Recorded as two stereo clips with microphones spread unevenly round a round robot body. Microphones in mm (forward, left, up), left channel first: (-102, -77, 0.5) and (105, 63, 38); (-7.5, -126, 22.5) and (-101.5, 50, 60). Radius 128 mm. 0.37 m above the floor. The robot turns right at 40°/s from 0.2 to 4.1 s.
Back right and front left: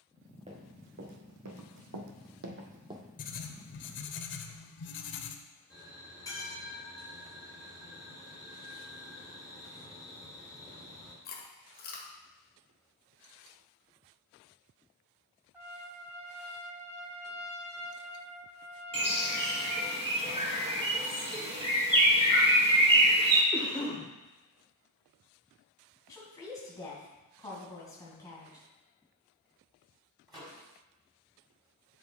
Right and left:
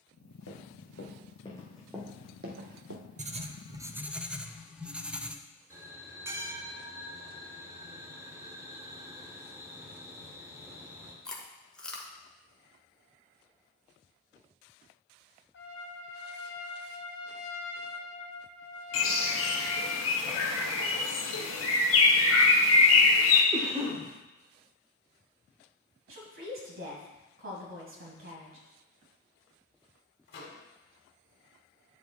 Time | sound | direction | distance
0.5 | running footsteps | 35° right | 1.8 m
3.2 | writing | 175° left | 0.6 m
5.7 | a bell | 155° right | 1.5 m
11.2 | chewing | 135° right | 1.3 m
15.5 | a trumpet | 50° right | 1.6 m
18.9 | a bird | 35° right | 1.2 m
23.5 | a cough | 160° left | 1.3 m
26.1 | a woman speaking | 140° left | 2.5 m
30.3 | a microwave | 45° right | 1.8 m